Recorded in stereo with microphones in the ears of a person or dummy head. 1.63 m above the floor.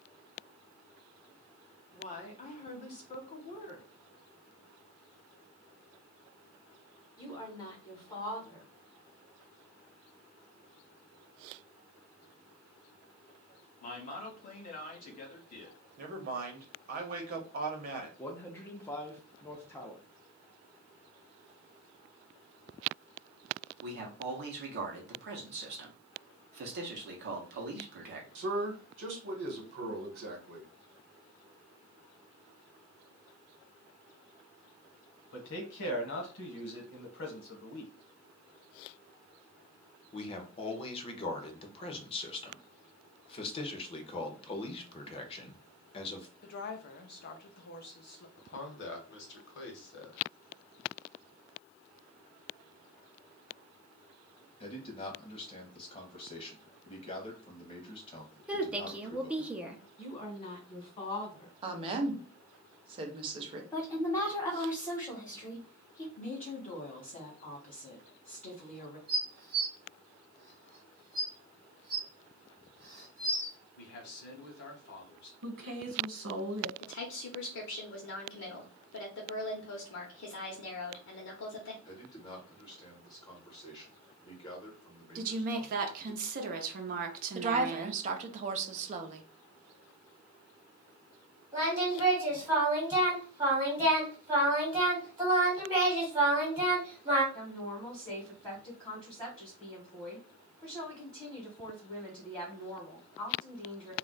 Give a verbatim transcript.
Why, I hardly spoke a word. You are not your father. My monoplane and I together did. Never mind. I wake up automatic. one hundred five North Tower. We have always regarded the prison system, facetiously called police protect. Sir, just what is a pearl exactly? But take care not to use it in the presence of the weak. We have always regarded the prison system, facetiously called police protection, as of... The driver started the horses. Upon that, Mister Clay said, Eddie did not understand this conversation, but he gathered from the Major's tone. Who, thank you, will be here? You are not your father. Amen, said Missus Rick. But in the matter of our social history, he... Major Doyle sat opposite, stiffly erect. We have sinned with our fathers. Bouquets were sold. The typed superscription was non-committal, but at the Berlin postmark, his eyes narrowed, and the knuckles of the... Eddie did not understand this conversation. He gathered from the... Did you make that considerate remark to The Marion? driver started the horses slowly. London Bridge is falling down, falling down, falling down. The London Bridge is falling down. My normal, safe, effective contraceptives be employed? Or shall we continue to force women to the abnormal, often dangerous?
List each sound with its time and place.
1.9 s a woman speaking: 40° left (ahead or behind), 0.7 m
7.2 s a woman speaking: 20° left (ahead or behind), 1.0 m
13.8 s a man speaking: 45° left (ahead or behind), 1.0 m
16.0 s a man speaking: 50° right (ahead or behind), 0.8 m
18.2 s a man speaking: 10° left (ahead or behind), 0.5 m
23.8 s a man speaking: 60° right (ahead or behind), 0.7 m
28.4 s a man speaking: 70° right (ahead or behind), 1.1 m
35.3 s a man speaking: 75° left (ahead or behind), 1.2 m
40.1 s a man speaking: 30° left (ahead or behind), 0.7 m
46.4 s a woman speaking: 60° left (ahead or behind), 0.6 m
48.4 s a man speaking: 65° left (ahead or behind), 1.0 m
54.6 s a man speaking: 35° left (ahead or behind), 0.9 m
58.5 s a woman speaking: 5° right (ahead or behind), 0.5 m
60.0 s a woman speaking: 30° left (ahead or behind), 1.2 m
61.6 s a woman speaking: 35° right (ahead or behind), 0.6 m
63.7 s a woman speaking: 15° left (ahead or behind), 1.1 m
66.2 s a woman speaking: 45° left (ahead or behind), 1.1 m
69.1 s dishes clattering: 50° right (ahead or behind), 1.4 m
73.8 s a man speaking: 60° left (ahead or behind), 1.0 m
75.4 s a woman speaking: 70° right (ahead or behind), 1.3 m
76.8 s a woman speaking: 70° left (ahead or behind), 0.9 m
81.8 s a man speaking: 25° left (ahead or behind), 1.1 m
85.2 s a woman speaking: 50° right (ahead or behind), 0.6 m
87.3 s a woman speaking: 40° right (ahead or behind), 0.5 m
91.5 s singing: 20° right (ahead or behind), 1.5 m
97.3 s a woman speaking: 15° left (ahead or behind), 1.1 m